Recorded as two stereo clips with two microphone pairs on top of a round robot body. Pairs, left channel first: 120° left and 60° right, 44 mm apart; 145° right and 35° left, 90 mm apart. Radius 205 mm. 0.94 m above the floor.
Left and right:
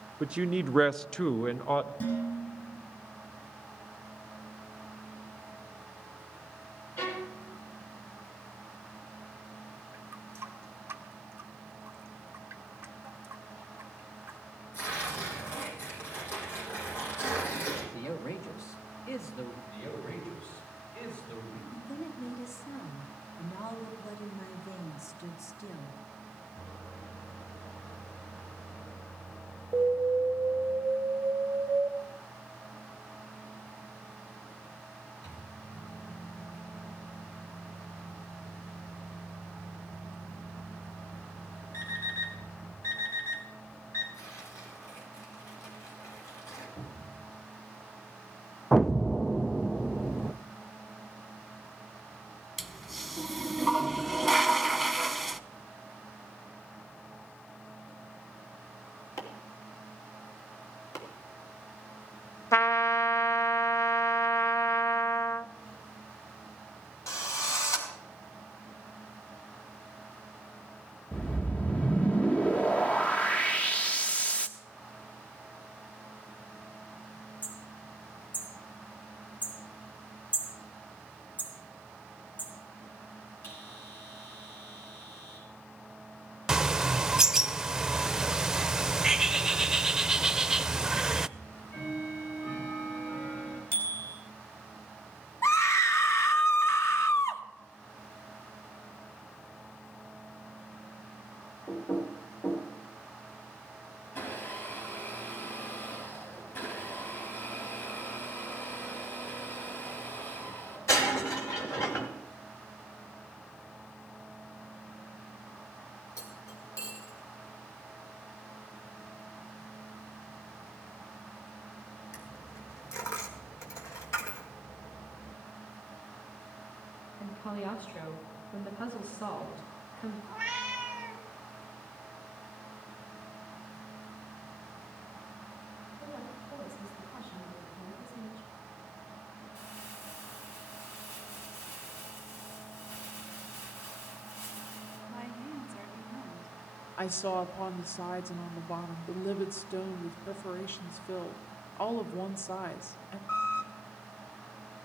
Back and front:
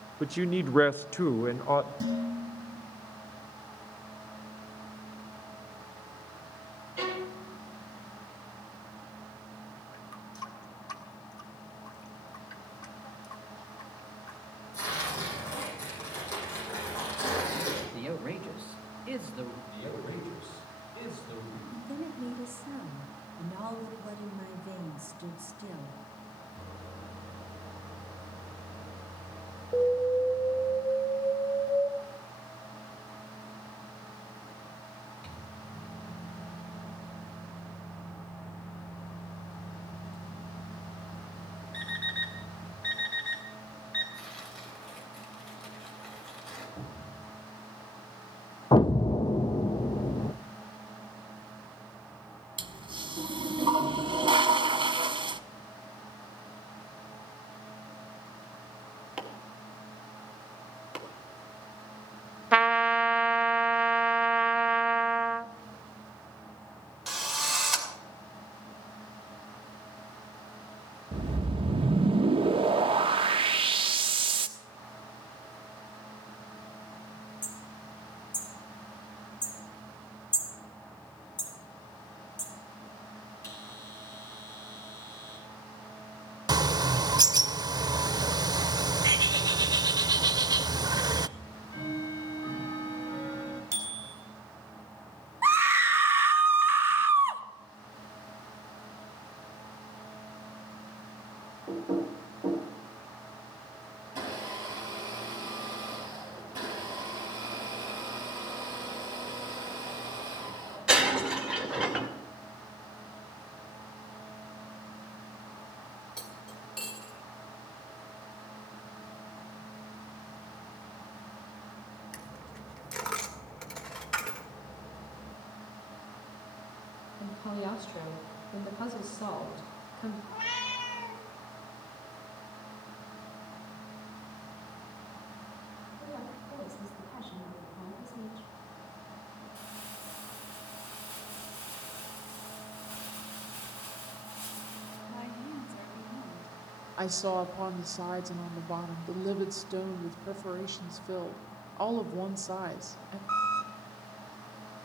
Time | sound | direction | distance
0.2 | a woman speaking | 55° right | 0.8 m
2.0 | dishes clattering | 80° left | 6.5 m
7.0 | a violin | 95° left | 5.5 m
9.9 | a running tap | 100° right | 1.3 m
14.7 | tearing paper | 150° left | 8.5 m
17.9 | a man speaking | 110° left | 1.8 m
19.7 | a man speaking | straight behind | 7 m
21.7 | a woman speaking | 100° left | 2 m
26.6 | a microwave | 95° left | 3.5 m
29.7 | an alarm | 100° right | 1.8 m
35.2 | a microwave | 135° left | 4.5 m
41.7 | an alarm clock | 135° left | 4 m
44.1 | tearing paper | 130° left | 6 m
46.8 | a cupboard door | 120° left | 4 m
48.7 | an explosion | 155° right | 0.6 m
52.6 | a toilet flushing | 30° left | 1.1 m
59.2 | chopping | 115° left | 2.5 m
62.5 | a trumpet | 110° left | 0.7 m
67.1 | a drill | 120° left | 2.5 m
71.1 | a whoosh | 55° left | 0.5 m
77.4 | hammering | 175° left | 3.5 m
83.4 | a bell | 155° left | 6.5 m
86.5 | a bird | 10° left | 0.8 m
91.4 | ticking | 165° left | 9 m
93.7 | a bicycle bell | 85° left | 4 m
95.4 | a scream | 100° left | 1.7 m
101.7 | knocking | 70° left | 4 m
104.0 | a blender | 85° left | 9 m
110.9 | breaking glass | 115° left | 2.5 m
116.2 | cutlery clinking | 130° left | 3.5 m
122.1 | a dropped coin | 130° left | 1.4 m
127.2 | a woman speaking | straight behind | 2.5 m
130.3 | a cat meowing | 135° right | 0.9 m
136.0 | a woman speaking | 155° left | 9 m
139.6 | crumpling | 150° left | 7.5 m
145.1 | a woman speaking | 145° right | 2.5 m
147.0 | a woman speaking | 85° left | 1.1 m
153.3 | a squeak | 150° left | 0.7 m